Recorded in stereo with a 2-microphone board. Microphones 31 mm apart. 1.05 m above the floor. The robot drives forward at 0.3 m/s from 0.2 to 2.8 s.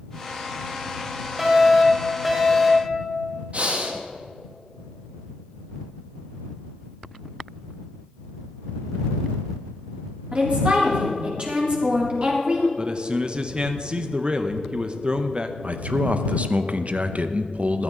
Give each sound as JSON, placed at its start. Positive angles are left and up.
{"t": 1.4, "sound": "a fire alarm", "side_deg": -10, "distance_m": 1.9}
{"t": 3.5, "sound": "breathing", "side_deg": -50, "distance_m": 1.6}
{"t": 10.3, "sound": "a woman speaking", "side_deg": -40, "distance_m": 3.0}
{"t": 12.8, "sound": "a man speaking", "side_deg": -35, "distance_m": 0.6}
{"t": 15.6, "sound": "a man speaking", "side_deg": -50, "distance_m": 0.8}